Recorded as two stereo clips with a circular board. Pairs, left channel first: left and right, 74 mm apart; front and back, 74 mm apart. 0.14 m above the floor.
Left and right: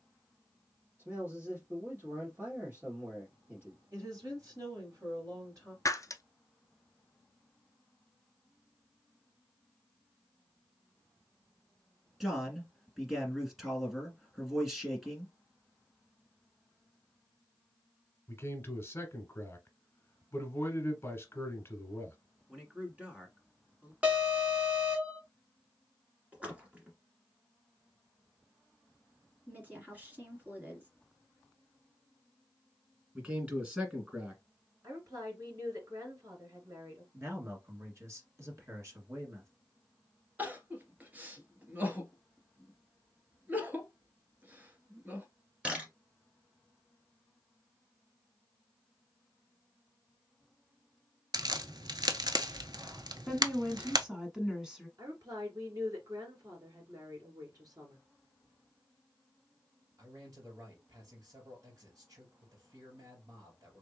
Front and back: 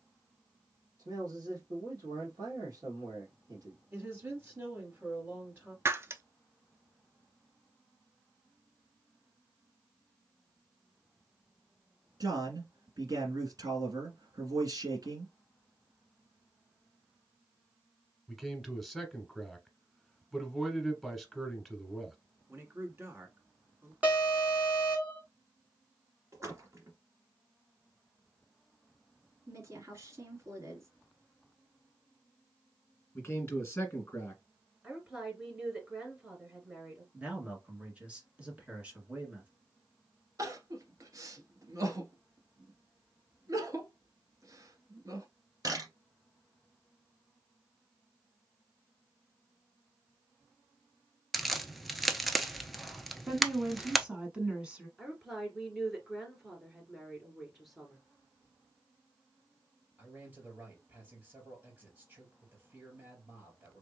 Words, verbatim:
Smells as if the woods were on fire somewhere, hinted. It has been snowing for a long time. John, began Ruth Tolliver, her voice shaking. We came to a second crack, but avoided it by skirting to the west. When it grew dark... Mitya, how shameful it is. We came to a second crack. I replied we knew that grandfather had married a... Now Malcolm Regis is a parish of Weymouth. No. No. No. And they went inside the nursery. I replied we knew that grandfather had married a Rachel Summer. I ran to the right, passing several exits choked with the fear-mad mob that were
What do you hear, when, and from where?
1.0 s a man speaking: 150° right, 2.5 m
3.9 s a woman speaking: 130° right, 3 m
5.8 s breaking glass: 130° left, 0.5 m
12.2 s a man speaking: 175° right, 2.5 m
18.3 s a man speaking: 85° left, 1.2 m
22.5 s a man speaking: 155° right, 1.3 m
24.0 s an alarm: 145° right, 2.5 m
26.3 s a splash: 155° right, 1.7 m
29.5 s a woman speaking: 150° right, 2 m
33.1 s a man speaking: 40° right, 1.7 m
34.8 s a woman speaking: 105° right, 2.5 m
37.1 s a man speaking: 115° right, 1.9 m
40.4 s crying: 155° right, 1.2 m
45.6 s a camera shutter: 165° right, 1.9 m
51.3 s a crack: 90° right, 0.7 m
53.3 s a woman speaking: 150° right, 1.1 m
55.0 s a woman speaking: 95° right, 2.0 m
60.0 s a man speaking: 120° right, 3 m